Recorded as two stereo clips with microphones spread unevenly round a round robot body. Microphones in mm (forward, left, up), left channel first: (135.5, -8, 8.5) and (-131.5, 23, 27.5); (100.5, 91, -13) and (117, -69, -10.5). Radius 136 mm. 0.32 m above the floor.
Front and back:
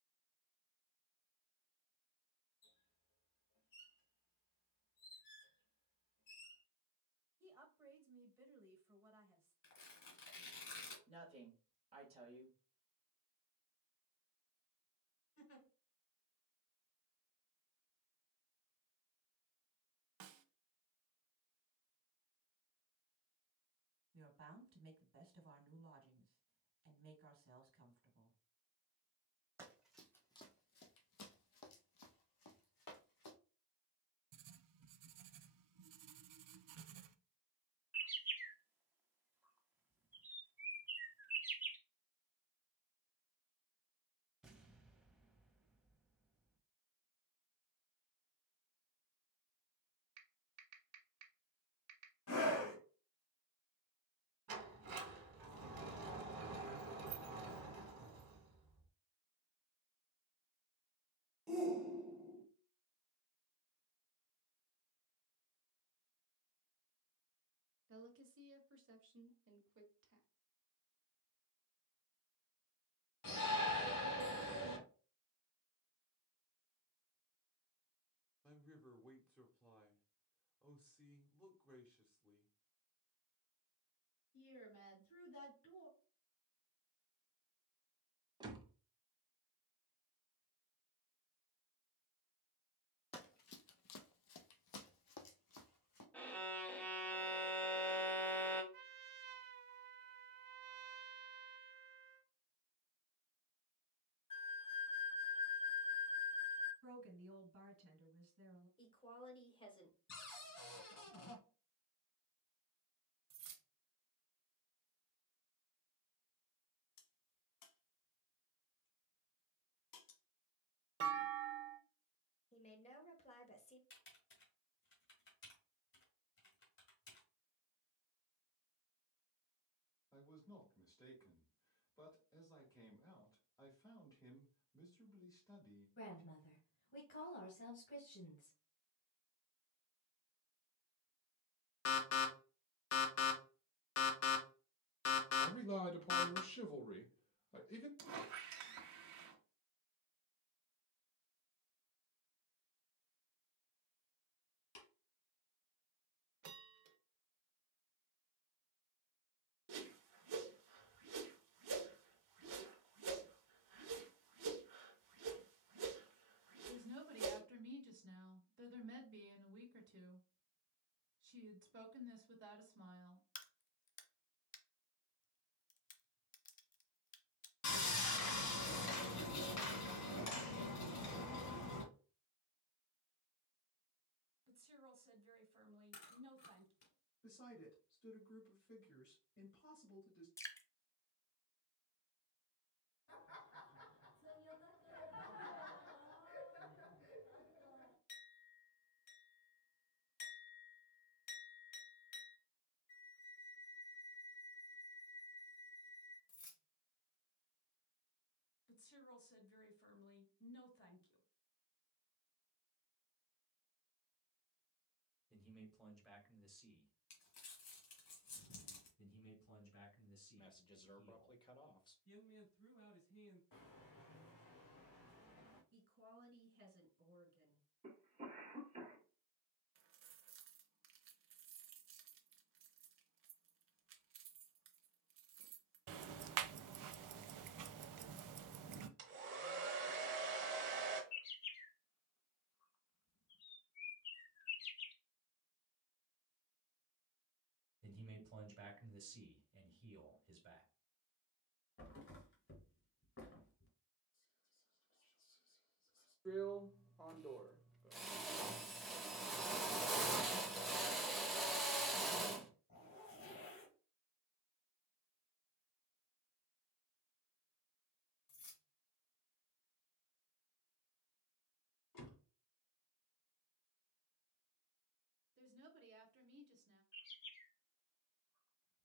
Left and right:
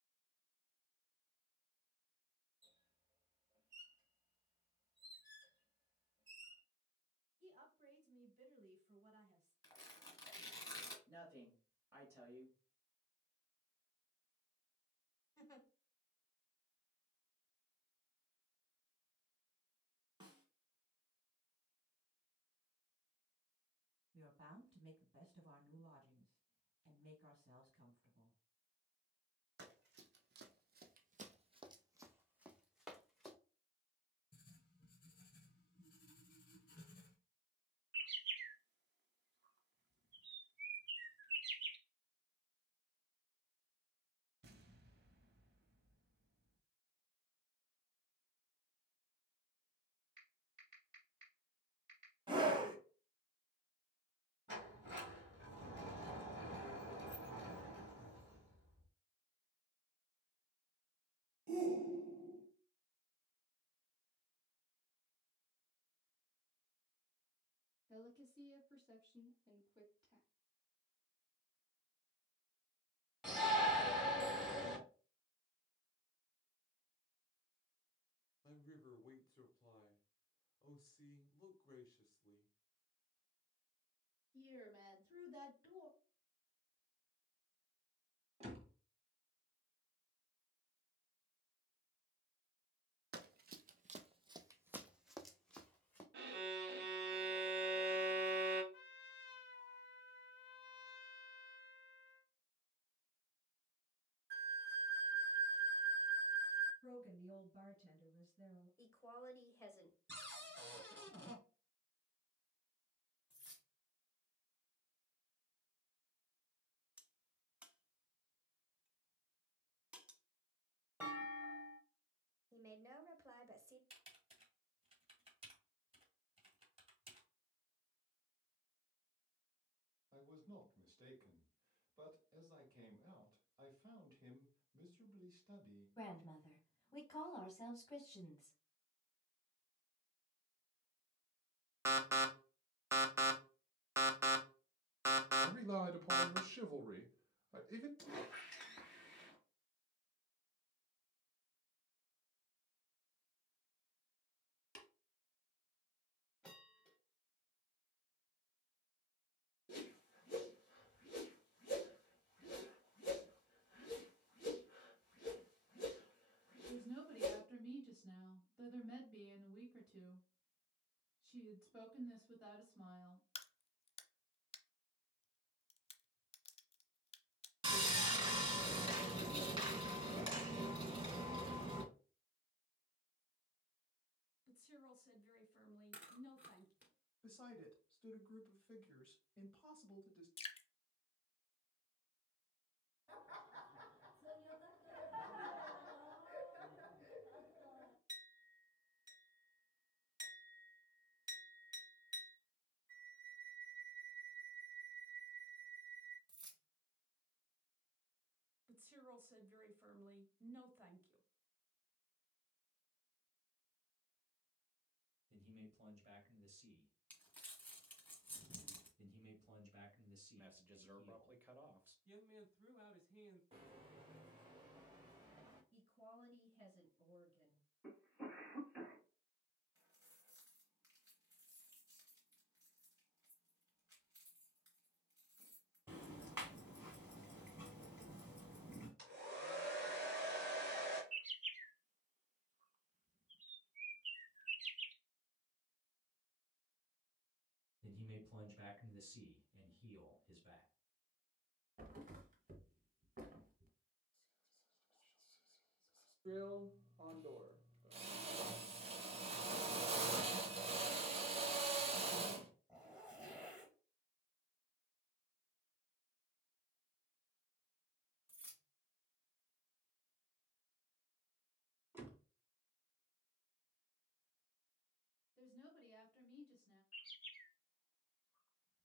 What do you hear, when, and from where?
2.6 s a squeak: 20° right, 2.5 m
7.4 s a woman speaking: 105° right, 1.5 m
9.6 s tearing paper: 30° left, 1.6 m
11.1 s a woman speaking: 140° right, 1.4 m
15.4 s a giggle: 30° left, 1.2 m
20.2 s a snare drum: 160° right, 0.6 m
24.1 s a woman speaking: 145° right, 2.0 m
29.6 s running footsteps: 105° right, 1.2 m; by 33.4 s 10° left, 1.8 m
34.3 s writing: 155° left, 0.5 m
37.9 s a bird: 100° right, 0.9 m
44.4 s an explosion: 95° right, 0.7 m
50.2 s typing on a keyboard: 145° right, 1.6 m
52.3 s a scream: 30° right, 1.7 m
54.5 s a sliding door: 150° right, 1.8 m
61.5 s a shout: 95° right, 1.3 m
67.9 s a woman speaking: 155° right, 1.5 m
73.2 s a shout: 5° left, 3 m
78.4 s a man speaking: 65° left, 0.9 m
84.3 s a woman speaking: 20° right, 2 m
88.4 s a door slam: 115° right, 0.9 m
93.1 s running footsteps: 75° right, 0.7 m; by 96.0 s 15° left, 1.4 m
96.1 s a violin: 90° right, 0.7 m
98.7 s a trumpet: 120° left, 0.5 m
104.3 s a flute: 75° right, 0.5 m
106.8 s a woman speaking: 140° right, 2 m
108.8 s a woman speaking: 40° left, 1.1 m
110.1 s a cupboard door: 20° left, 2 m
113.3 s keys jangling: 170° right, 1.3 m
117.0 s a crack: straight ahead, 0.9 m
121.0 s a clunk: 160° right, 1.0 m
122.5 s a woman speaking: 35° right, 1.0 m
123.9 s typing on a keyboard: 40° right, 1.8 m
130.1 s a man speaking: 60° right, 1.5 m
136.0 s a woman speaking: 30° left, 1.5 m
141.8 s an alarm: 15° right, 0.9 m
145.4 s a man speaking: 35° right, 1.0 m
148.0 s a squeak: 175° right, 1.3 m
154.8 s tapping: 10° left, 3 m
156.4 s a bell: straight behind, 0.9 m
159.7 s a whoosh: 155° left, 1.1 m
166.7 s a woman speaking: 170° right, 1.4 m
173.3 s a crack: 50° left, 0.6 m
177.6 s sawing: 25° right, 2.5 m
184.5 s a woman speaking: 110° left, 1.1 m
185.9 s chewing: 5° right, 2.5 m
187.2 s a woman speaking: 15° left, 2 m
190.4 s dripping: 65° left, 0.6 m
193.1 s laughter: 15° right, 2.5 m
198.1 s a clink: 20° right, 1.9 m
202.9 s a flute: 20° left, 1.4 m
206.3 s keys jangling: 40° right, 1.0 m
208.7 s a woman speaking: 10° right, 1.5 m
215.3 s a man speaking: 90° right, 1.3 m
217.1 s crumpling: 15° left, 2 m
219.0 s a man speaking: 20° right, 2.5 m
220.4 s a man speaking: 25° right, 0.9 m
222.1 s a man speaking: 10° right, 2 m
223.5 s footsteps: 30° right, 1.5 m; by 225.6 s 15° right, 2.5 m
225.7 s a woman speaking: 140° right, 2.5 m
227.8 s a cough: 165° right, 1.5 m
229.8 s keys jangling: 155° right, 0.8 m
235.9 s ticking: 165° right, 0.6 m
239.0 s a hair dryer: 135° right, 1.6 m
241.1 s a bird: 40° right, 0.8 m
247.8 s a man speaking: 145° right, 1.8 m
251.8 s a thud: 50° right, 1.4 m
254.1 s whispering: 15° left, 1.9 m
256.2 s a drill: 90° right, 0.8 m
262.7 s a zipper: straight ahead, 3 m
268.3 s keys jangling: 10° right, 2.5 m
271.9 s a door slam: 5° right, 2 m
275.4 s a woman speaking: 175° left, 1.1 m
276.9 s a bird: 15° left, 2 m